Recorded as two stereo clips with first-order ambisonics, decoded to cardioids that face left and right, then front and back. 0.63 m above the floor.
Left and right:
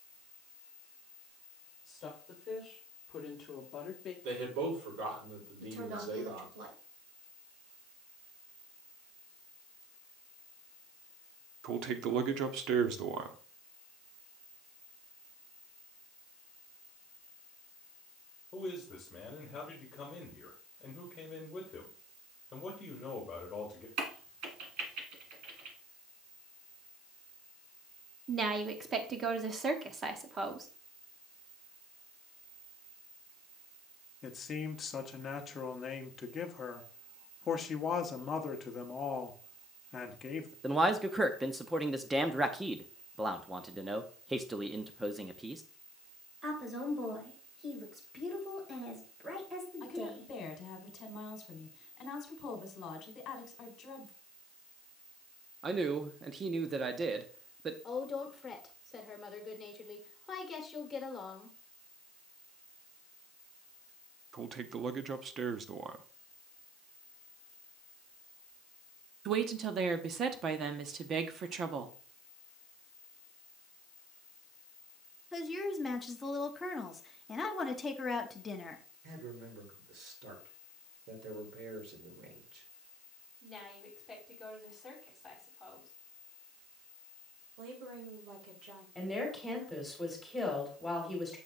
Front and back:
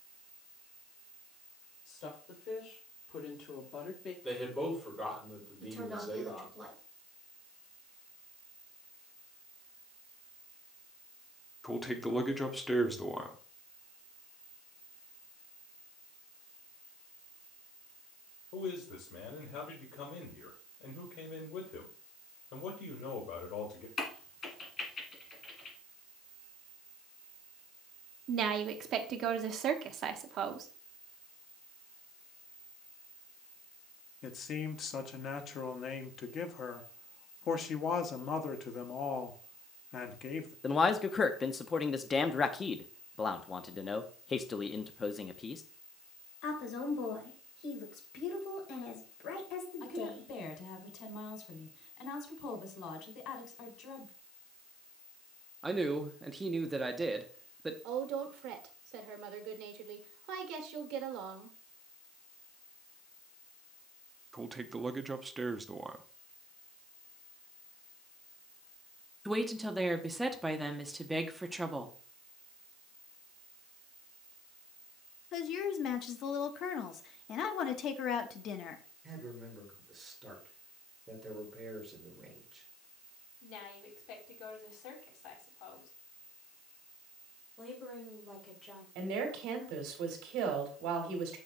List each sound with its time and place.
1.9 s a woman speaking: 30° left, 1.9 m; by 4.1 s 45° left, 1.0 m
4.2 s a man speaking: 80° right, 5.5 m
5.6 s a woman speaking: 85° right, 2.5 m
11.6 s a man speaking: 85° right, 1.0 m
18.5 s a man speaking: 20° left, 2.5 m
24.0 s a crack: 65° right, 1.8 m
28.3 s a woman speaking: 145° right, 1.0 m
34.2 s a man speaking: 30° left, 1.0 m
40.6 s a man speaking: 25° right, 0.5 m
46.4 s a woman speaking: 20° right, 2.5 m
49.8 s a woman speaking: 40° left, 1.9 m
55.6 s a man speaking: 115° right, 0.6 m
57.8 s a woman speaking: 165° left, 1.5 m
64.3 s a man speaking: 115° right, 0.6 m
69.2 s a woman speaking: 95° right, 0.7 m
75.3 s a woman speaking: 15° left, 0.9 m
79.0 s a man speaking: 105° right, 2.5 m
83.4 s a woman speaking: 5° left, 3.5 m
87.6 s a woman speaking: 65° right, 3 m
89.0 s a woman speaking: 175° left, 2.5 m